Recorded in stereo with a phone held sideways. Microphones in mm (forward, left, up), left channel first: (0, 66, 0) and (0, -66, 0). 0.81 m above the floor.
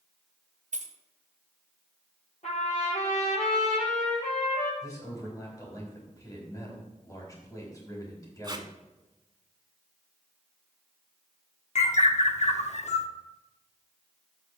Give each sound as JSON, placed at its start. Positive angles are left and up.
{"t": 0.7, "sound": "keys jangling", "side_deg": -65, "distance_m": 0.9}
{"t": 2.4, "sound": "a trumpet", "side_deg": 60, "distance_m": 4.0}
{"t": 4.8, "sound": "a man speaking", "side_deg": 25, "distance_m": 4.0}
{"t": 8.4, "sound": "tape being pulled", "side_deg": -30, "distance_m": 1.0}
{"t": 11.8, "sound": "a bird", "side_deg": 60, "distance_m": 0.7}